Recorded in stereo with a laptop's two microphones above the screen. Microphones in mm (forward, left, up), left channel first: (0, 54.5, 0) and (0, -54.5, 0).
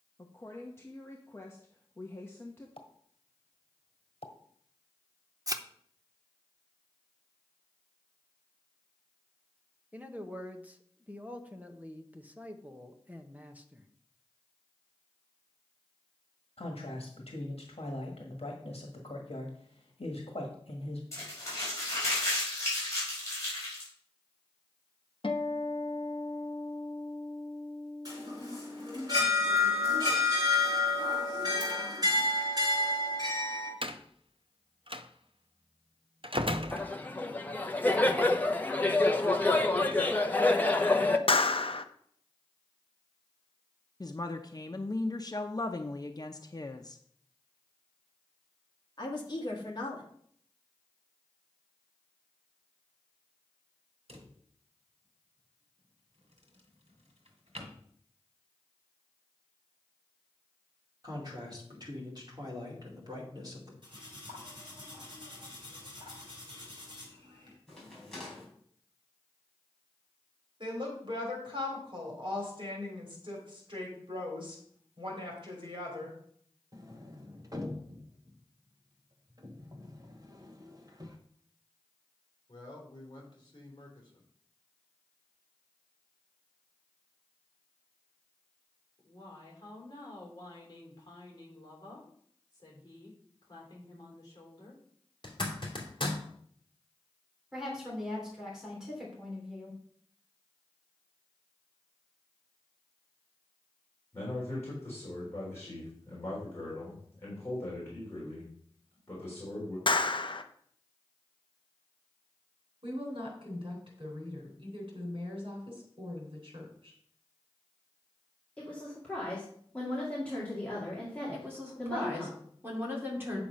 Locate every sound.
0.2 s a woman speaking: 25° left (ahead or behind), 0.8 m
2.8 s a pop: 70° left (ahead or behind), 1.4 m
5.5 s a thud: 35° right (ahead or behind), 0.6 m
9.9 s a man speaking: 15° right (ahead or behind), 0.8 m
16.6 s a man speaking: 70° left (ahead or behind), 1.6 m
21.1 s crumpling: 30° left (ahead or behind), 5 m
25.2 s a guitar: 55° left (ahead or behind), 0.8 m
28.1 s a chime: 40° right (ahead or behind), 4 m
33.8 s a door slam: 60° right (ahead or behind), 0.5 m
36.7 s laughter: 20° left (ahead or behind), 0.8 m
41.3 s a clap: 65° left (ahead or behind), 0.5 m
44.0 s a woman speaking: 40° left (ahead or behind), 0.6 m
49.0 s a woman speaking: 45° left (ahead or behind), 1.8 m
54.1 s a drawer: 80° right, 1.7 m
61.0 s a man speaking: 40° right (ahead or behind), 2.5 m
63.8 s cutlery clinking: 50° right (ahead or behind), 3 m
67.7 s a crack: 5° left (ahead or behind), 5 m
70.6 s a woman speaking: 55° right (ahead or behind), 3 m
76.7 s a sliding door: 35° right (ahead or behind), 1.0 m
82.5 s a man speaking: 45° left (ahead or behind), 3 m
89.0 s a woman speaking: 45° left (ahead or behind), 3.5 m
95.2 s a zipper: 55° left (ahead or behind), 2 m
97.5 s a woman speaking: 5° right (ahead or behind), 3 m
104.1 s a man speaking: 25° left (ahead or behind), 3.5 m
109.9 s a clap: 55° left (ahead or behind), 0.6 m
112.8 s a woman speaking: 55° right (ahead or behind), 3.5 m
118.6 s a woman speaking: 15° left (ahead or behind), 1.9 m
121.3 s a woman speaking: 20° right (ahead or behind), 2.5 m